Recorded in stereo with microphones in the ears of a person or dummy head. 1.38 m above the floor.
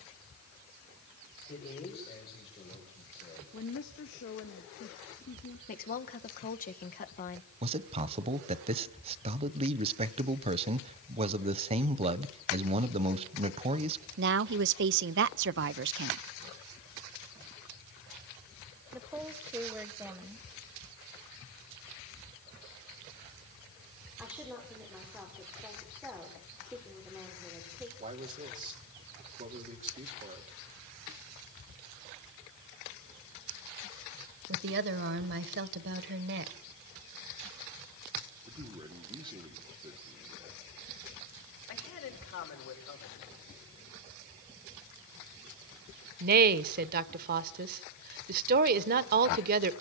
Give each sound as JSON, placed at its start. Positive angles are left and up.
{"t": 1.5, "sound": "a man speaking", "side_deg": 30, "distance_m": 6.0}
{"t": 3.5, "sound": "a woman speaking", "side_deg": 65, "distance_m": 2.0}
{"t": 5.7, "sound": "a woman speaking", "side_deg": 45, "distance_m": 1.5}
{"t": 7.6, "sound": "a man speaking", "side_deg": -35, "distance_m": 1.0}
{"t": 14.2, "sound": "a woman speaking", "side_deg": -60, "distance_m": 0.5}
{"t": 18.9, "sound": "a woman speaking", "side_deg": -10, "distance_m": 1.6}
{"t": 24.2, "sound": "a woman speaking", "side_deg": -5, "distance_m": 4.5}
{"t": 28.0, "sound": "a man speaking", "side_deg": -35, "distance_m": 3.5}
{"t": 34.5, "sound": "a woman speaking", "side_deg": -60, "distance_m": 1.3}
{"t": 38.5, "sound": "a man speaking", "side_deg": -25, "distance_m": 2.5}
{"t": 41.7, "sound": "a man speaking", "side_deg": 70, "distance_m": 5.0}
{"t": 46.2, "sound": "a woman speaking", "side_deg": -50, "distance_m": 0.9}